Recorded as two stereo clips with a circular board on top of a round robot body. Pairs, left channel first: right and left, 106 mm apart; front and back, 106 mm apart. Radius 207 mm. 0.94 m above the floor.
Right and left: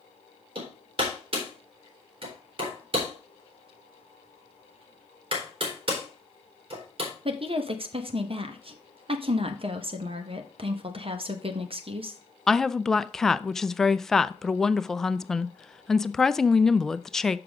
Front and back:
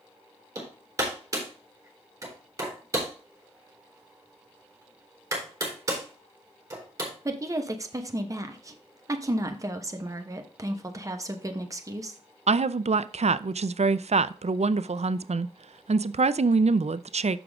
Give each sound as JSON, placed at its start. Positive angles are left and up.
{"t": 0.6, "sound": "hammering", "azimuth_deg": 120, "distance_m": 3.5}
{"t": 7.2, "sound": "a woman speaking", "azimuth_deg": 120, "distance_m": 1.4}
{"t": 12.5, "sound": "a woman speaking", "azimuth_deg": -175, "distance_m": 0.5}